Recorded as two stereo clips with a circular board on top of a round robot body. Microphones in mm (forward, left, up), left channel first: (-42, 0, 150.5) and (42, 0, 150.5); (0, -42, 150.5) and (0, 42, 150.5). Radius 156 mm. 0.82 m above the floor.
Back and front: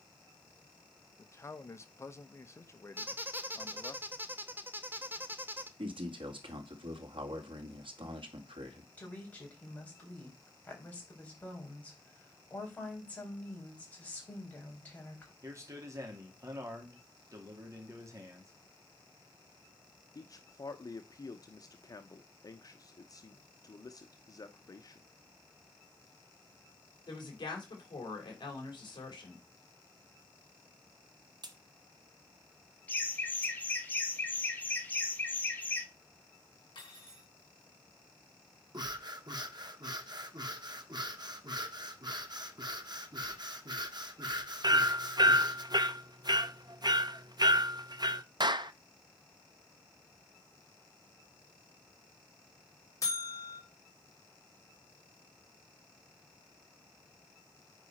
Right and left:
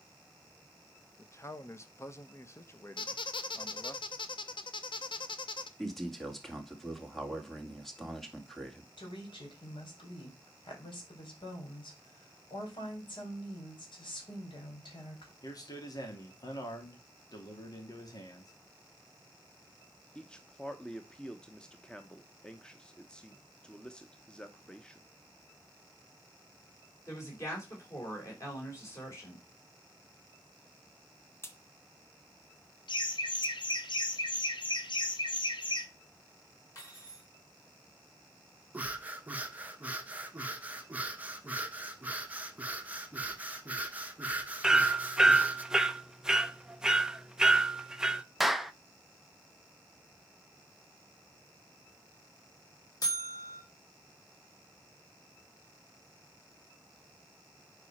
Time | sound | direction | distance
1.2 | a man speaking | 135° right | 1.2 m
3.0 | a squeak | 65° right | 0.9 m
5.8 | a man speaking | straight ahead | 2.5 m
9.0 | a woman speaking | 110° right | 4.5 m
15.4 | a man speaking | 50° right | 2.5 m
20.1 | a man speaking | 165° right | 1.1 m
27.1 | a woman speaking | 145° right | 4.5 m
31.4 | a crack | 30° right | 1.3 m
32.9 | laughter | 110° right | 1.4 m
36.8 | cutlery clinking | 150° right | 6 m
38.7 | breathing | 20° left | 1.5 m
44.6 | hammering | 10° left | 0.8 m
48.4 | a clap | straight ahead | 0.9 m
53.0 | a buzzer | 130° right | 3.5 m